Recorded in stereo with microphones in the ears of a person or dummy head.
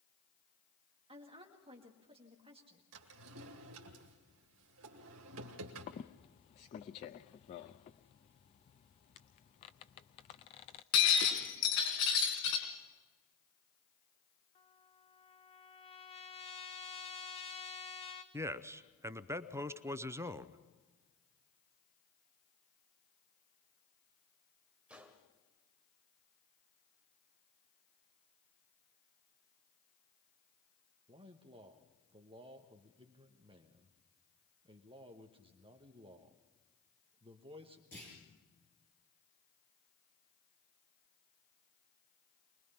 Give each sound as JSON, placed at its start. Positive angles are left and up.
{"t": 1.1, "sound": "a woman speaking", "side_deg": -30, "distance_m": 2.0}
{"t": 2.9, "sound": "a drawer", "side_deg": -70, "distance_m": 2.0}
{"t": 5.9, "sound": "a squeak", "side_deg": 25, "distance_m": 0.5}
{"t": 10.9, "sound": "breaking glass", "side_deg": 65, "distance_m": 3.5}
{"t": 14.6, "sound": "a trumpet", "side_deg": 25, "distance_m": 1.0}
{"t": 18.3, "sound": "a man speaking", "side_deg": -20, "distance_m": 0.6}
{"t": 24.9, "sound": "a gunshot", "side_deg": -5, "distance_m": 1.9}
{"t": 31.1, "sound": "a man speaking", "side_deg": -25, "distance_m": 1.3}
{"t": 37.9, "sound": "a clunk", "side_deg": 10, "distance_m": 8.0}